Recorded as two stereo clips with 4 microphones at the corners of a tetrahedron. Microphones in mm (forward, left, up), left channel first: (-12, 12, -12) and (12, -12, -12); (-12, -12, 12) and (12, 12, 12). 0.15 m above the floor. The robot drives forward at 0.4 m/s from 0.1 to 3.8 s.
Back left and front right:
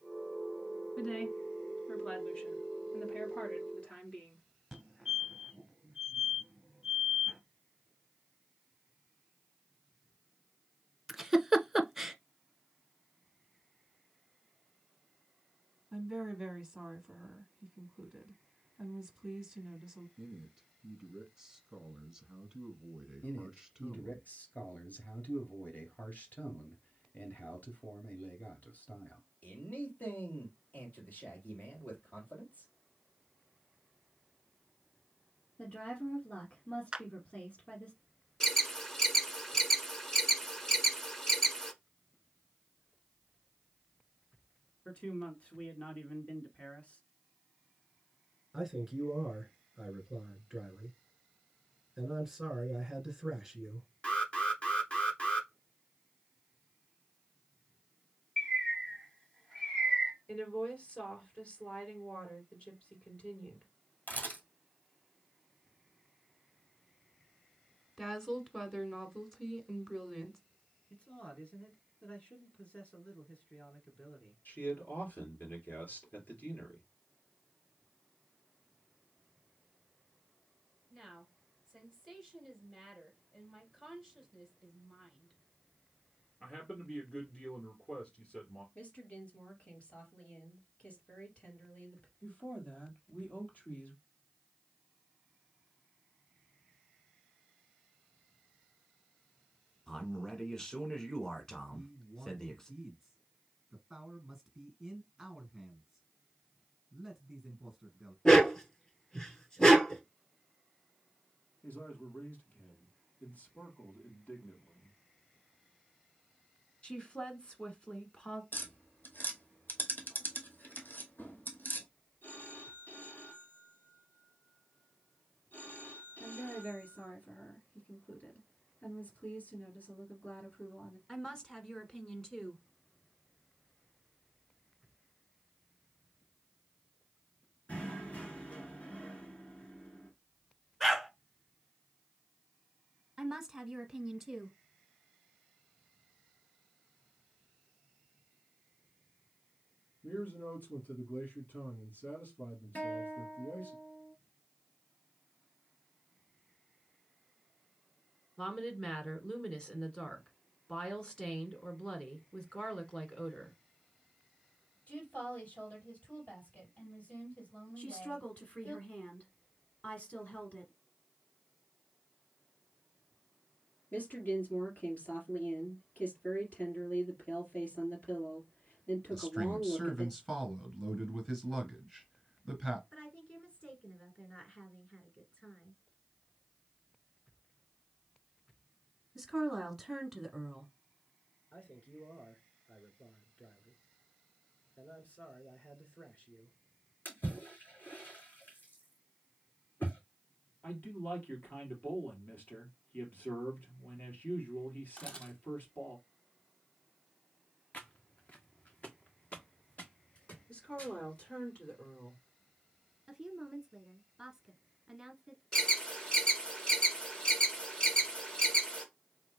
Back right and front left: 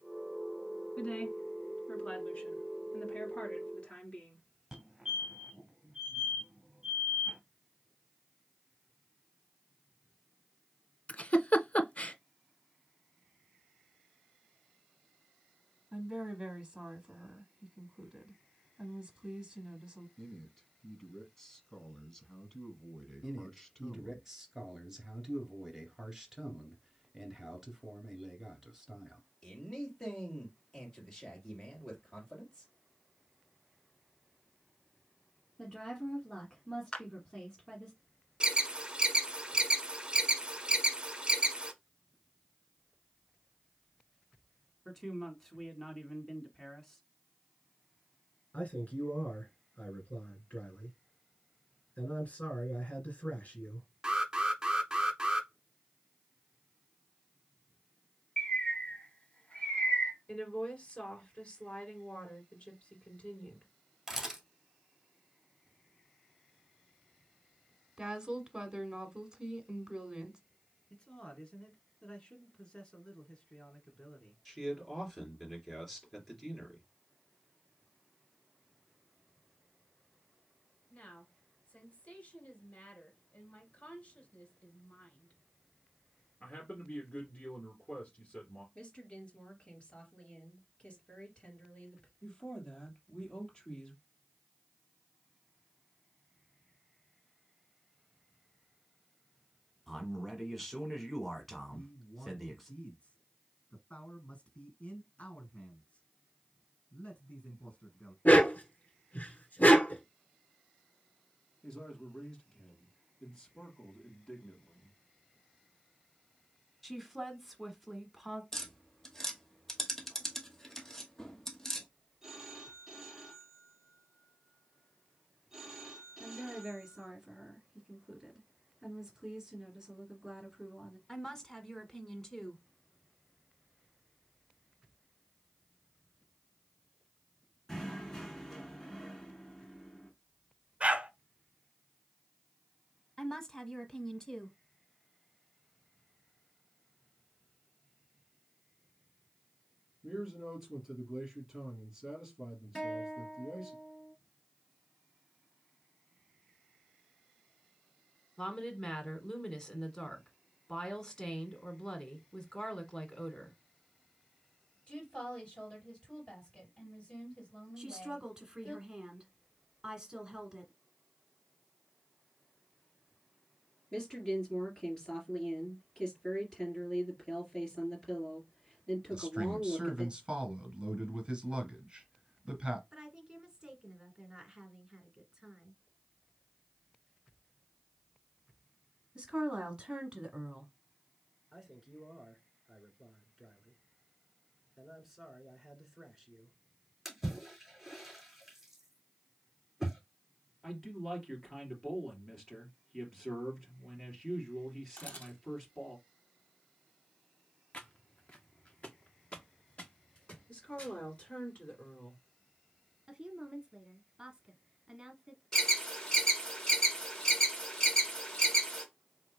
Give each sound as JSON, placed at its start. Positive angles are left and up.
{"t": 1.0, "sound": "a woman speaking", "azimuth_deg": -170, "distance_m": 1.3}
{"t": 4.7, "sound": "a fire alarm", "azimuth_deg": 80, "distance_m": 2.0}
{"t": 11.1, "sound": "a giggle", "azimuth_deg": -125, "distance_m": 0.6}
{"t": 15.9, "sound": "a woman speaking", "azimuth_deg": 30, "distance_m": 1.1}
{"t": 20.2, "sound": "a man speaking", "azimuth_deg": -110, "distance_m": 1.4}
{"t": 23.2, "sound": "a man speaking", "azimuth_deg": 125, "distance_m": 2.0}
{"t": 29.4, "sound": "a man speaking", "azimuth_deg": 160, "distance_m": 3.0}
{"t": 35.6, "sound": "a woman speaking", "azimuth_deg": 160, "distance_m": 1.6}
{"t": 36.9, "sound": "a clap", "azimuth_deg": -95, "distance_m": 1.0}
{"t": 38.4, "sound": "an alarm", "azimuth_deg": 75, "distance_m": 0.8}
{"t": 44.9, "sound": "a man speaking", "azimuth_deg": 150, "distance_m": 1.3}
{"t": 48.5, "sound": "a man speaking", "azimuth_deg": -125, "distance_m": 2.0}
{"t": 54.0, "sound": "an alarm", "azimuth_deg": 105, "distance_m": 1.1}
{"t": 58.4, "sound": "a bird", "azimuth_deg": -170, "distance_m": 2.5}
{"t": 60.3, "sound": "a woman speaking", "azimuth_deg": -175, "distance_m": 3.0}
{"t": 64.1, "sound": "a camera shutter", "azimuth_deg": 125, "distance_m": 1.8}
{"t": 68.0, "sound": "a woman speaking", "azimuth_deg": 75, "distance_m": 1.1}
{"t": 70.9, "sound": "a man speaking", "azimuth_deg": 170, "distance_m": 1.8}
{"t": 74.5, "sound": "a man speaking", "azimuth_deg": 145, "distance_m": 2.5}
{"t": 80.9, "sound": "a woman speaking", "azimuth_deg": -150, "distance_m": 2.0}
{"t": 86.4, "sound": "a man speaking", "azimuth_deg": -170, "distance_m": 2.0}
{"t": 88.8, "sound": "a woman speaking", "azimuth_deg": 180, "distance_m": 3.0}
{"t": 92.2, "sound": "a woman speaking", "azimuth_deg": 165, "distance_m": 3.0}
{"t": 99.9, "sound": "a man speaking", "azimuth_deg": 150, "distance_m": 1.1}
{"t": 101.7, "sound": "a man speaking", "azimuth_deg": -130, "distance_m": 2.5}
{"t": 108.2, "sound": "a dog barking", "azimuth_deg": -155, "distance_m": 1.1}
{"t": 111.6, "sound": "a man speaking", "azimuth_deg": 160, "distance_m": 2.5}
{"t": 116.8, "sound": "a woman speaking", "azimuth_deg": 140, "distance_m": 1.2}
{"t": 118.5, "sound": "tapping", "azimuth_deg": 150, "distance_m": 1.0}
{"t": 122.2, "sound": "a phone ringing", "azimuth_deg": 125, "distance_m": 2.5}
{"t": 126.2, "sound": "a woman speaking", "azimuth_deg": 120, "distance_m": 2.5}
{"t": 131.1, "sound": "a woman speaking", "azimuth_deg": 180, "distance_m": 1.2}
{"t": 137.7, "sound": "knocking", "azimuth_deg": 155, "distance_m": 1.7}
{"t": 140.8, "sound": "a dog barking", "azimuth_deg": 55, "distance_m": 0.7}
{"t": 143.2, "sound": "a woman speaking", "azimuth_deg": -110, "distance_m": 1.1}
{"t": 150.0, "sound": "a man speaking", "azimuth_deg": 125, "distance_m": 2.5}
{"t": 152.8, "sound": "a guitar", "azimuth_deg": 165, "distance_m": 1.9}
{"t": 158.4, "sound": "a woman speaking", "azimuth_deg": 180, "distance_m": 1.5}
{"t": 164.9, "sound": "a woman speaking", "azimuth_deg": 175, "distance_m": 3.5}
{"t": 167.8, "sound": "a woman speaking", "azimuth_deg": 110, "distance_m": 1.9}
{"t": 173.9, "sound": "a woman speaking", "azimuth_deg": 160, "distance_m": 3.0}
{"t": 179.1, "sound": "a man speaking", "azimuth_deg": 70, "distance_m": 1.8}
{"t": 182.9, "sound": "a woman speaking", "azimuth_deg": 105, "distance_m": 2.0}
{"t": 189.2, "sound": "a woman speaking", "azimuth_deg": 35, "distance_m": 1.1}
{"t": 191.5, "sound": "a man speaking", "azimuth_deg": 135, "distance_m": 2.0}
{"t": 197.1, "sound": "a splash", "azimuth_deg": 125, "distance_m": 3.0}
{"t": 200.6, "sound": "a man speaking", "azimuth_deg": 150, "distance_m": 2.5}
{"t": 205.0, "sound": "a camera shutter", "azimuth_deg": -165, "distance_m": 1.3}
{"t": 207.7, "sound": "footsteps", "azimuth_deg": 180, "distance_m": 0.8}
{"t": 210.5, "sound": "a woman speaking", "azimuth_deg": -175, "distance_m": 2.5}
{"t": 213.1, "sound": "a woman speaking", "azimuth_deg": 15, "distance_m": 1.1}
{"t": 215.5, "sound": "an alarm", "azimuth_deg": 175, "distance_m": 2.0}